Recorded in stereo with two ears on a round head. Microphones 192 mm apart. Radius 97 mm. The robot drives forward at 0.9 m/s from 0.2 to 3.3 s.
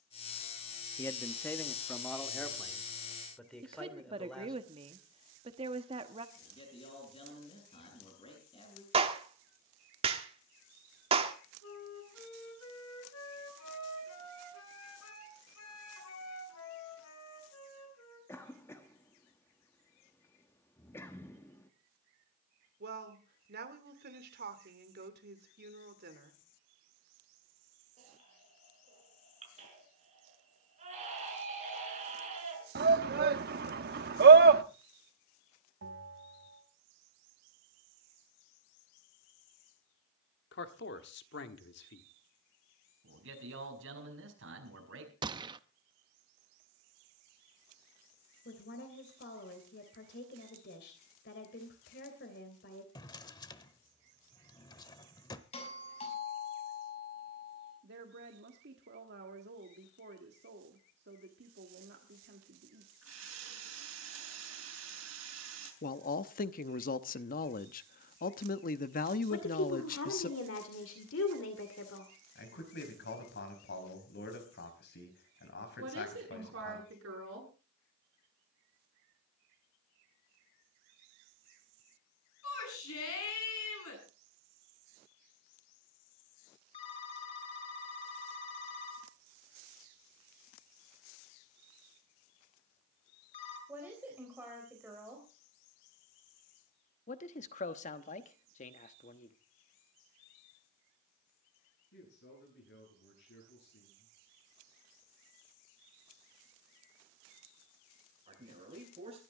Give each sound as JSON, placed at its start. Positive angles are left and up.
{"t": 1.0, "sound": "a man speaking", "side_deg": 15, "distance_m": 0.8}
{"t": 3.6, "sound": "a woman speaking", "side_deg": -30, "distance_m": 1.2}
{"t": 6.3, "sound": "a man speaking", "side_deg": 30, "distance_m": 7.5}
{"t": 8.9, "sound": "a clap", "side_deg": -30, "distance_m": 1.7}
{"t": 11.6, "sound": "a flute", "side_deg": 80, "distance_m": 10.0}
{"t": 18.3, "sound": "a cough", "side_deg": 10, "distance_m": 1.3}
{"t": 22.8, "sound": "a woman speaking", "side_deg": -55, "distance_m": 2.5}
{"t": 28.0, "sound": "a baby crying", "side_deg": -35, "distance_m": 5.0}
{"t": 32.8, "sound": "a shout", "side_deg": -50, "distance_m": 1.3}
{"t": 35.8, "sound": "a bell", "side_deg": -80, "distance_m": 3.5}
{"t": 40.5, "sound": "a man speaking", "side_deg": 55, "distance_m": 1.3}
{"t": 43.0, "sound": "a man speaking", "side_deg": -75, "distance_m": 5.0}
{"t": 45.2, "sound": "a gunshot", "side_deg": -20, "distance_m": 0.7}
{"t": 48.5, "sound": "a woman speaking", "side_deg": 55, "distance_m": 3.0}
{"t": 53.0, "sound": "a drawer", "side_deg": 20, "distance_m": 0.9}
{"t": 55.5, "sound": "a doorbell", "side_deg": 30, "distance_m": 6.0}
{"t": 57.8, "sound": "a woman speaking", "side_deg": -60, "distance_m": 1.8}
{"t": 63.0, "sound": "a running tap", "side_deg": -85, "distance_m": 5.0}
{"t": 65.8, "sound": "a man speaking", "side_deg": 45, "distance_m": 0.8}
{"t": 69.3, "sound": "a woman speaking", "side_deg": 70, "distance_m": 2.0}
{"t": 72.3, "sound": "a man speaking", "side_deg": 60, "distance_m": 4.5}
{"t": 75.8, "sound": "a woman speaking", "side_deg": -70, "distance_m": 9.0}
{"t": 82.4, "sound": "a shout", "side_deg": 75, "distance_m": 9.0}
{"t": 86.7, "sound": "a phone ringing", "side_deg": 30, "distance_m": 5.5}
{"t": 93.7, "sound": "a woman speaking", "side_deg": -10, "distance_m": 4.0}
{"t": 97.1, "sound": "a man speaking", "side_deg": 35, "distance_m": 1.0}
{"t": 101.9, "sound": "a man speaking", "side_deg": 70, "distance_m": 9.5}
{"t": 108.3, "sound": "a man speaking", "side_deg": -30, "distance_m": 9.5}